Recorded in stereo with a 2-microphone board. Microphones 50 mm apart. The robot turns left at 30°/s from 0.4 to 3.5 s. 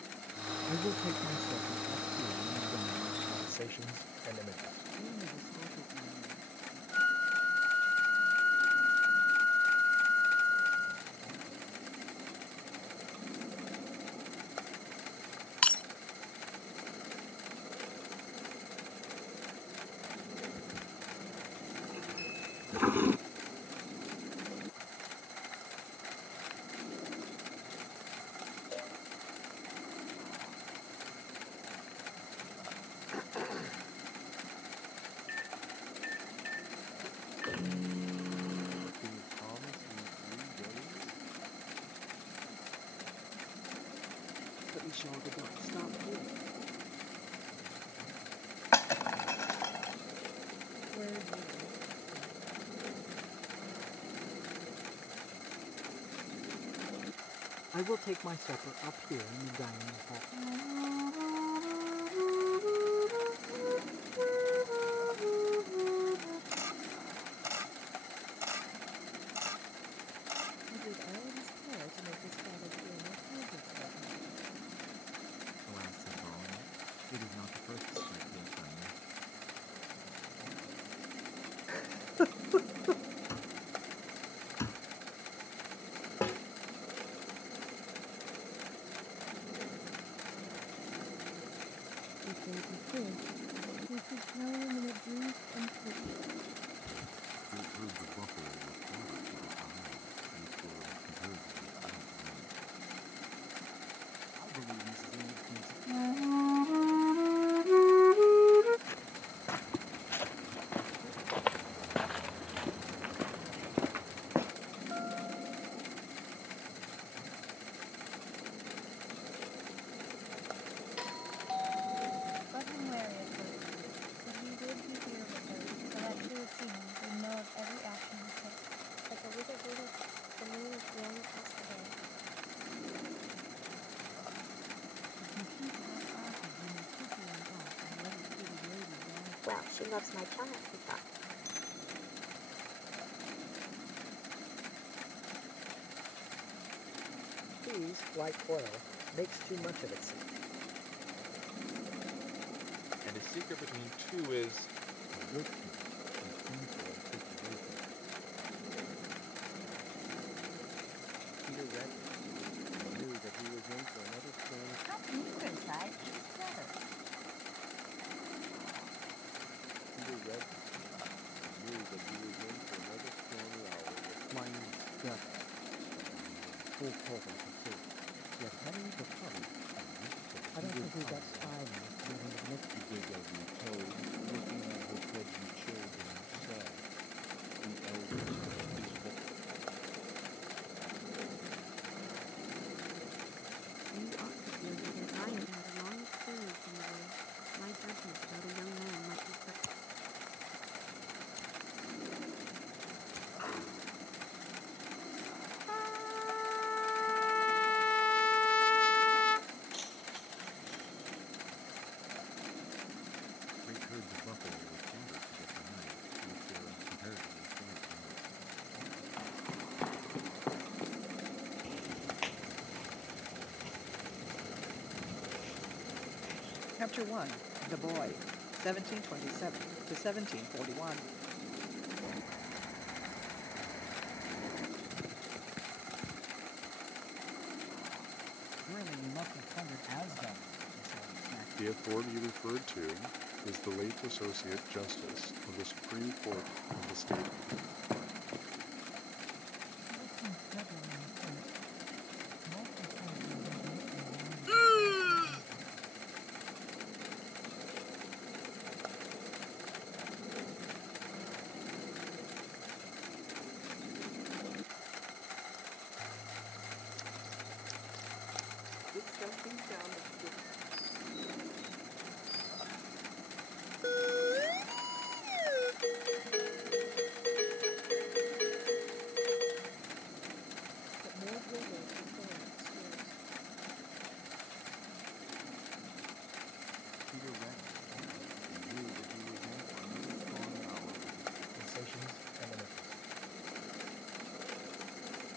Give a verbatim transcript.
I will take myself and up here lead them in these conversations and images. I will take my supper up here in the dining hall. He did all in his power to make his father feel more pleasant about him. Alas, said Balin, it is not the first slight he has done me. If they persist, they should tell him in a brief and quick. Great herds of buffalo were slaughtered to get the hides, which were comparatively quite abundant. I believe Missus Enid points out. Let him weary at first, but he would be here with her, so that she would see him, would know of every action he took. Like a withered little, the moon is blown across the bay. If you keep half acid, you may quickly let off and let it get away to die. Well, she loves my child, he thought. Cheese, like oil, makes too much of itself. And his secret between two is... In this case, a painful articulation. Peter read this and knew that he was in for another storm. How can you criticize his brother? Peter read this and knew that he was in for another stormy hour with flying scuds around him, full tilt in pursuit. Yet heading for cover and reached for the I don't think we've got five minutes to get into the mix. The big ugly toad, looking at her pudgy children, said, "The eldest is whole." You ought to feel that as I have had a long experience in the way, my judgment about a young man might be correct. Great herds of buffalo were slaughtered to get the hides, which were comparatively quite abundant. Chapter one. The Boy, seventeen twenty-seven to seventeen forty-one. Surely you must have plundered Asgard, he said, snatching. The authority referred to is the late Associate Justice of the Supreme Court of the State. He looked him steadily in the face. Most have said that his wit resigned in his answer. Disgusting sound of food. But more Bilbos were pouring up the stairs. Peter read this again and knew that he was in for another stormy hour with his father. Sensations and images.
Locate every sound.
0.7 s a man speaking: 40° right; by 3.6 s 125° right
3.4 s a man speaking: 55° left (ahead or behind); by 4.9 s 50° left (ahead or behind)
5.0 s a woman speaking: 45° left (ahead or behind)
6.9 s a flute: 30° left (ahead or behind)
15.6 s breaking glass: 25° left (ahead or behind)
20.6 s a toilet flushing: 45° right (ahead or behind)
22.2 s a clink: 50° right (ahead or behind)
28.7 s a cowbell: 20° left (ahead or behind)
33.1 s throat clearing: 10° left (ahead or behind)
35.3 s a microwave: 35° right (ahead or behind)
39.0 s a man speaking: 60° left (ahead or behind)
44.7 s a woman speaking: 20° left (ahead or behind)
48.7 s breaking glass: 75° left (ahead or behind)
50.9 s a woman speaking: 30° left (ahead or behind)
57.7 s a man speaking: 40° left (ahead or behind)
60.3 s a flute: 55° right (ahead or behind)
66.5 s a camera shutter: 65° right (ahead or behind)
70.7 s a woman speaking: 80° right
75.7 s a man speaking: 80° left
78.0 s a cowbell: 25° right (ahead or behind)
81.7 s a giggle: 20° left (ahead or behind)
83.3 s an alarm clock: 70° left (ahead or behind)
86.2 s a snare drum: 45° left (ahead or behind)
92.2 s a woman speaking: 30° right (ahead or behind)
96.0 s a bird: 30° left (ahead or behind)
97.5 s a man speaking: 75° right (ahead or behind)
104.4 s a man speaking: 65° right (ahead or behind)
105.9 s a flute: 30° right (ahead or behind)
108.9 s footsteps: 60° left (ahead or behind); by 114.5 s 55° right (ahead or behind)
114.9 s a guitar: 80° right
121.0 s a doorbell: 25° right (ahead or behind)
122.5 s a woman speaking: 70° right (ahead or behind)
129.1 s a woman speaking: 60° left (ahead or behind)
135.2 s a woman speaking: 50° right (ahead or behind)
139.5 s a woman speaking: 50° left (ahead or behind)
141.4 s a bell: 85° left
147.7 s a man speaking: 55° left (ahead or behind)
153.0 s a man speaking: 35° left (ahead or behind)
155.1 s a man speaking: 60° left (ahead or behind)
161.5 s a man speaking: 40° left (ahead or behind)
164.9 s a woman speaking: 25° right (ahead or behind)
170.0 s a man speaking: 85° left
174.3 s a man speaking: 40° left (ahead or behind)
180.5 s a man speaking: 60° left (ahead or behind)
182.7 s a man speaking: 15° right (ahead or behind)
188.1 s an explosion: 45° left (ahead or behind)
193.9 s a woman speaking: 55° left (ahead or behind)
199.6 s scissors: 70° right (ahead or behind)
203.4 s a clunk: 55° left (ahead or behind)
205.7 s a trumpet: 25° left (ahead or behind)
209.7 s keys jangling: centre (ahead or behind)
213.7 s a man speaking: 50° left (ahead or behind)
219.2 s footsteps: 25° left (ahead or behind); by 220.9 s 40° left (ahead or behind)
221.6 s ticking: centre (ahead or behind)
226.8 s a woman speaking: 5° left (ahead or behind)
232.0 s a bird: 85° left
234.8 s tearing paper: 40° right (ahead or behind)
238.7 s a man speaking: 70° left (ahead or behind)
241.6 s a man speaking: 15° left (ahead or behind)
246.3 s footsteps: 45° right (ahead or behind); by 248.5 s 75° right (ahead or behind)
249.8 s a woman speaking: 35° left (ahead or behind)
254.5 s a scream: centre (ahead or behind)
266.0 s scissors: 10° left (ahead or behind)
268.9 s crumpling: 10° right (ahead or behind)
270.4 s a squeak: 35° left (ahead or behind)
273.8 s a siren: 75° right (ahead or behind); by 275.7 s 65° right (ahead or behind)
275.8 s a doorbell: 45° left (ahead or behind)
281.0 s a woman speaking: 5° left (ahead or behind)
287.1 s a man speaking: 70° right (ahead or behind)
291.5 s a man speaking: 20° left (ahead or behind)